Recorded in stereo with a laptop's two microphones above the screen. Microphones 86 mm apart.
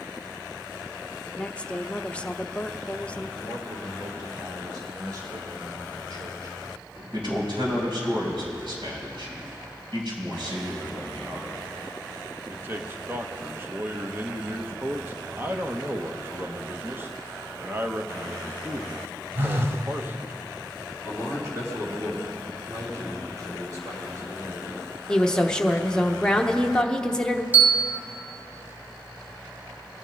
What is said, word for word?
Next day, Mother saw the burnt holes in the He told ten other stories of this bandage, each more singular than the other. It takes doctors, lawyers, engineers, poets. I don't know what to run the business, and I reckon the conclusion calls for Parsons. A large vessel of wood, He was so sure of his own ground that he thought he considered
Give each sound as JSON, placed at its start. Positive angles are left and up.
{"t": 1.4, "sound": "a woman speaking", "side_deg": 15, "distance_m": 0.7}
{"t": 3.4, "sound": "a man speaking", "side_deg": -50, "distance_m": 4.0}
{"t": 7.1, "sound": "a man speaking", "side_deg": -75, "distance_m": 5.0}
{"t": 12.5, "sound": "a man speaking", "side_deg": -25, "distance_m": 1.1}
{"t": 19.4, "sound": "a phone buzzing", "side_deg": -30, "distance_m": 1.0}
{"t": 21.0, "sound": "a man speaking", "side_deg": -30, "distance_m": 2.0}
{"t": 22.7, "sound": "a man speaking", "side_deg": -40, "distance_m": 2.5}
{"t": 25.1, "sound": "a woman speaking", "side_deg": 10, "distance_m": 0.8}
{"t": 27.5, "sound": "a bell", "side_deg": -20, "distance_m": 1.1}